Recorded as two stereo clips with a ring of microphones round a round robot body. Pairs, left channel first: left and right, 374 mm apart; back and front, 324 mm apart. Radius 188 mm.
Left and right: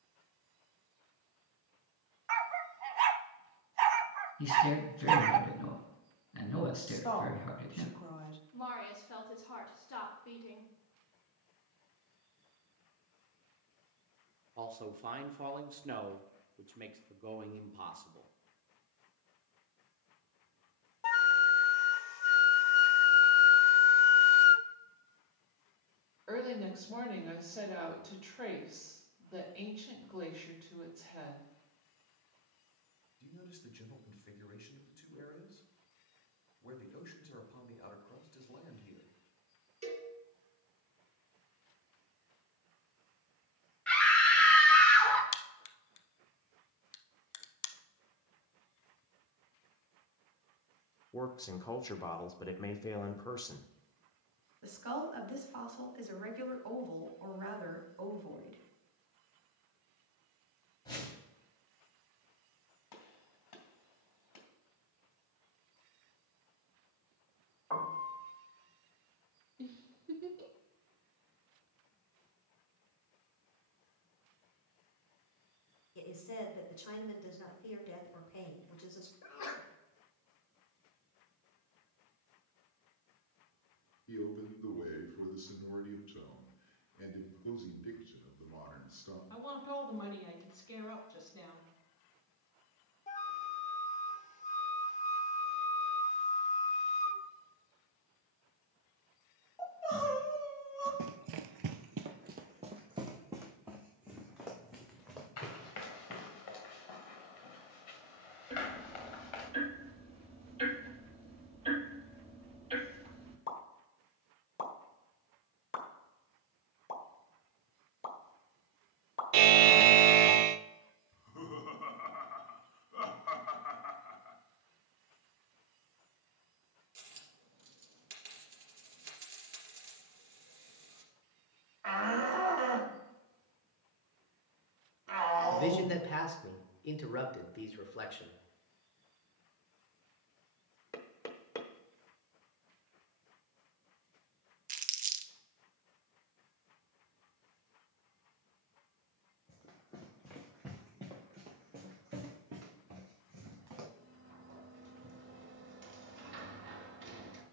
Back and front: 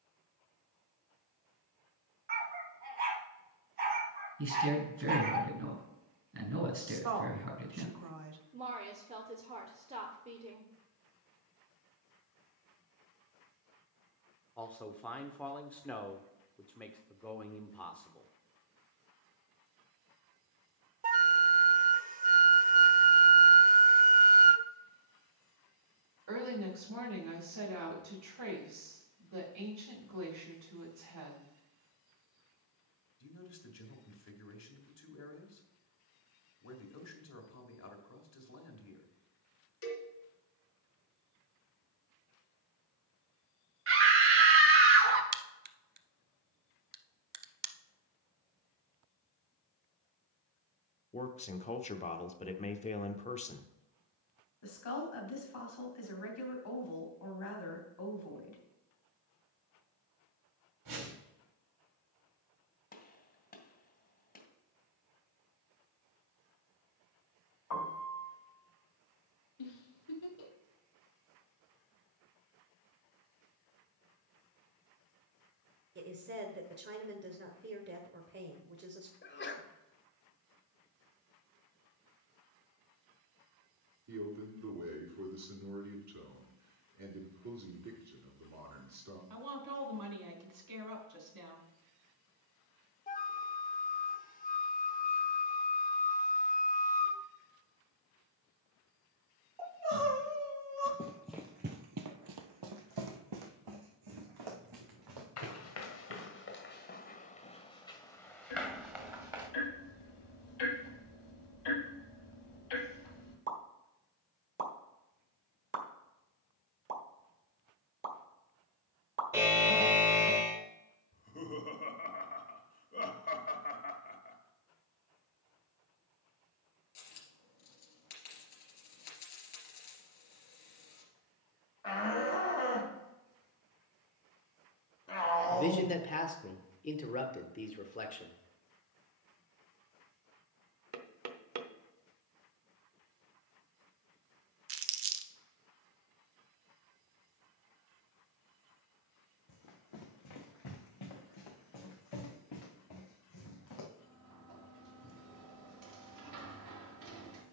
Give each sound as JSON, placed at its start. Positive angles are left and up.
{"t": 2.3, "sound": "a dog barking", "azimuth_deg": -70, "distance_m": 0.7}
{"t": 4.4, "sound": "a man speaking", "azimuth_deg": 50, "distance_m": 4.0}
{"t": 6.9, "sound": "a woman speaking", "azimuth_deg": 15, "distance_m": 1.8}
{"t": 8.5, "sound": "a woman speaking", "azimuth_deg": 60, "distance_m": 1.4}
{"t": 14.6, "sound": "a man speaking", "azimuth_deg": -100, "distance_m": 0.8}
{"t": 21.0, "sound": "a flute", "azimuth_deg": 65, "distance_m": 0.5}
{"t": 26.3, "sound": "a woman speaking", "azimuth_deg": 0, "distance_m": 2.0}
{"t": 33.2, "sound": "a man speaking", "azimuth_deg": 150, "distance_m": 2.0}
{"t": 39.8, "sound": "a cowbell", "azimuth_deg": -165, "distance_m": 2.5}
{"t": 43.9, "sound": "a scream", "azimuth_deg": 5, "distance_m": 1.0}
{"t": 45.3, "sound": "a crack", "azimuth_deg": 60, "distance_m": 0.7}
{"t": 51.1, "sound": "a man speaking", "azimuth_deg": 155, "distance_m": 0.8}
{"t": 54.6, "sound": "a woman speaking", "azimuth_deg": -135, "distance_m": 2.5}
{"t": 60.9, "sound": "a whoosh", "azimuth_deg": 10, "distance_m": 2.5}
{"t": 62.9, "sound": "a gunshot", "azimuth_deg": 120, "distance_m": 2.0}
{"t": 67.7, "sound": "a piano", "azimuth_deg": 175, "distance_m": 2.5}
{"t": 69.6, "sound": "a giggle", "azimuth_deg": -155, "distance_m": 1.5}
{"t": 76.0, "sound": "a woman speaking", "azimuth_deg": 50, "distance_m": 1.5}
{"t": 79.2, "sound": "a sneeze", "azimuth_deg": 130, "distance_m": 1.9}
{"t": 84.1, "sound": "a man speaking", "azimuth_deg": 35, "distance_m": 5.0}
{"t": 89.3, "sound": "a woman speaking", "azimuth_deg": 10, "distance_m": 4.0}
{"t": 93.1, "sound": "a flute", "azimuth_deg": 140, "distance_m": 0.8}
{"t": 99.6, "sound": "crying", "azimuth_deg": 10, "distance_m": 4.5}
{"t": 101.0, "sound": "running footsteps", "azimuth_deg": -115, "distance_m": 0.6}
{"t": 105.4, "sound": "running footsteps", "azimuth_deg": 145, "distance_m": 2.0}
{"t": 108.5, "sound": "ticking", "azimuth_deg": -165, "distance_m": 4.0}
{"t": 113.5, "sound": "a pop", "azimuth_deg": 35, "distance_m": 1.8}
{"t": 119.3, "sound": "a buzzer", "azimuth_deg": -80, "distance_m": 0.7}
{"t": 121.1, "sound": "laughter", "azimuth_deg": 120, "distance_m": 1.7}
{"t": 127.0, "sound": "a dropped coin", "azimuth_deg": -150, "distance_m": 3.0}
{"t": 131.8, "sound": "a shout", "azimuth_deg": -110, "distance_m": 1.6}
{"t": 135.5, "sound": "a man speaking", "azimuth_deg": 130, "distance_m": 1.4}
{"t": 140.9, "sound": "knocking", "azimuth_deg": 10, "distance_m": 0.9}
{"t": 144.7, "sound": "crumpling", "azimuth_deg": -30, "distance_m": 0.6}
{"t": 149.5, "sound": "running footsteps", "azimuth_deg": 165, "distance_m": 2.5}
{"t": 154.0, "sound": "a sliding door", "azimuth_deg": -30, "distance_m": 1.4}